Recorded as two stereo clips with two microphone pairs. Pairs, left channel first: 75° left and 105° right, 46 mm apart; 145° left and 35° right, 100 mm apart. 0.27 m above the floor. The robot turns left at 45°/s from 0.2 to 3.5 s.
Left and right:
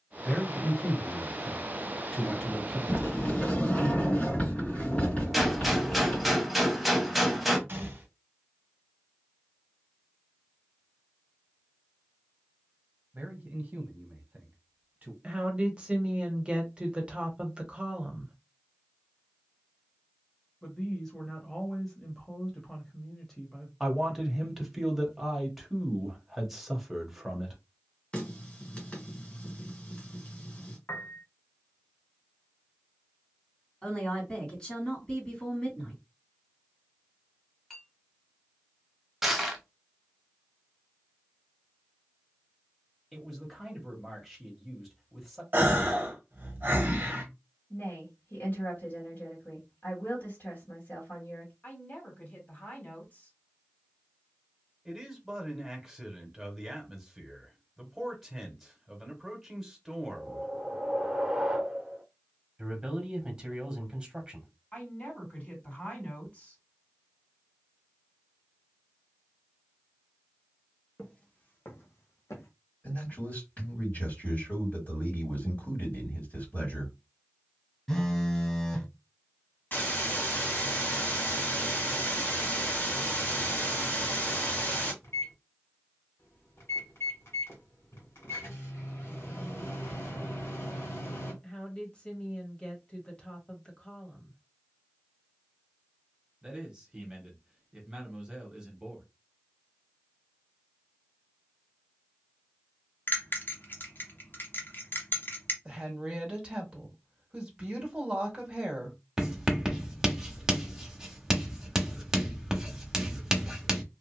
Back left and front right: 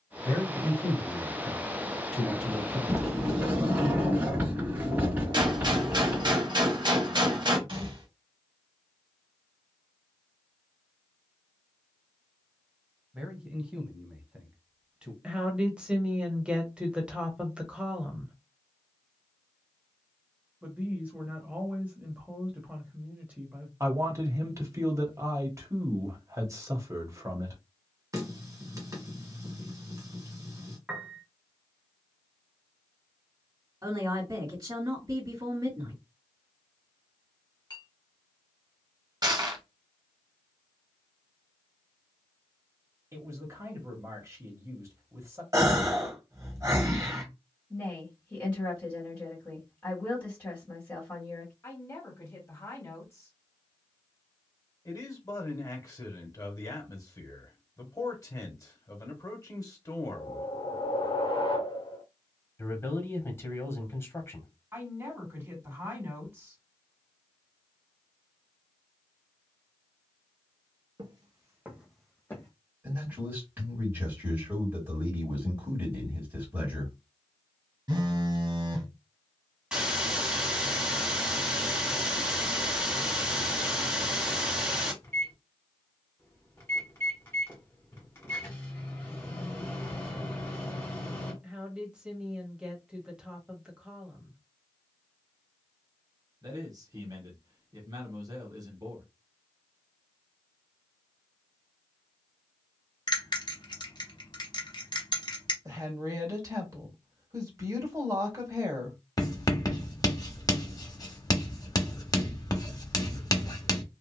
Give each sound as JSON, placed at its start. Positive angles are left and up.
{"t": 0.2, "sound": "a man speaking", "azimuth_deg": 135, "distance_m": 1.1}
{"t": 2.9, "sound": "a sliding door", "azimuth_deg": 55, "distance_m": 1.7}
{"t": 5.3, "sound": "a gunshot", "azimuth_deg": -15, "distance_m": 0.8}
{"t": 7.7, "sound": "a gunshot", "azimuth_deg": -65, "distance_m": 0.8}
{"t": 13.1, "sound": "a man speaking", "azimuth_deg": -110, "distance_m": 1.0}
{"t": 15.2, "sound": "a woman speaking", "azimuth_deg": -95, "distance_m": 1.0}
{"t": 20.6, "sound": "a woman speaking", "azimuth_deg": 10, "distance_m": 0.9}
{"t": 23.8, "sound": "a man speaking", "azimuth_deg": -20, "distance_m": 1.0}
{"t": 28.1, "sound": "a running tap", "azimuth_deg": 15, "distance_m": 1.2}
{"t": 30.9, "sound": "a piano", "azimuth_deg": 45, "distance_m": 0.8}
{"t": 33.8, "sound": "a woman speaking", "azimuth_deg": 5, "distance_m": 2.5}
{"t": 37.7, "sound": "a clink", "azimuth_deg": 150, "distance_m": 1.1}
{"t": 39.2, "sound": "crushing", "azimuth_deg": -20, "distance_m": 0.9}
{"t": 43.1, "sound": "a man speaking", "azimuth_deg": -10, "distance_m": 1.4}
{"t": 45.5, "sound": "a gasp", "azimuth_deg": -70, "distance_m": 1.1}
{"t": 47.7, "sound": "a woman speaking", "azimuth_deg": 80, "distance_m": 1.7}
{"t": 51.6, "sound": "a woman speaking", "azimuth_deg": 100, "distance_m": 1.3}
{"t": 54.9, "sound": "a man speaking", "azimuth_deg": 170, "distance_m": 1.2}
{"t": 60.1, "sound": "a whoosh", "azimuth_deg": 175, "distance_m": 0.8}
{"t": 62.6, "sound": "a man speaking", "azimuth_deg": -165, "distance_m": 1.2}
{"t": 64.7, "sound": "a woman speaking", "azimuth_deg": 25, "distance_m": 2.5}
{"t": 71.0, "sound": "footsteps", "azimuth_deg": 5, "distance_m": 1.3}
{"t": 72.8, "sound": "a man speaking", "azimuth_deg": 25, "distance_m": 2.0}
{"t": 77.9, "sound": "a phone buzzing", "azimuth_deg": 0, "distance_m": 0.8}
{"t": 79.7, "sound": "a hiss", "azimuth_deg": 45, "distance_m": 2.0}
{"t": 85.0, "sound": "a microwave", "azimuth_deg": 80, "distance_m": 1.8}
{"t": 91.4, "sound": "a woman speaking", "azimuth_deg": 40, "distance_m": 1.2}
{"t": 96.4, "sound": "a man speaking", "azimuth_deg": -35, "distance_m": 1.1}
{"t": 103.1, "sound": "a bell", "azimuth_deg": 110, "distance_m": 0.8}
{"t": 105.7, "sound": "a woman speaking", "azimuth_deg": -45, "distance_m": 1.5}
{"t": 109.2, "sound": "writing", "azimuth_deg": 180, "distance_m": 0.8}